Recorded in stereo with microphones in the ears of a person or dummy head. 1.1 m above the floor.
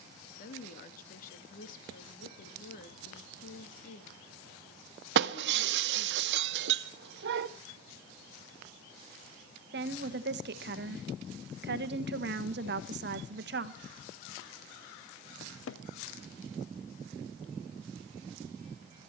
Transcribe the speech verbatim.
Then the Archbishop whispered wicked words in Kay's ear. Then, with a biscuit cutter, cut it into rounds about the size of a chop.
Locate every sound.
0.4 s a woman speaking: 45° left (ahead or behind), 2 m
5.2 s breaking glass: 70° right (ahead or behind), 0.9 m
9.7 s a woman speaking: 50° right (ahead or behind), 1.2 m
15.4 s a cupboard door: 70° left (ahead or behind), 0.8 m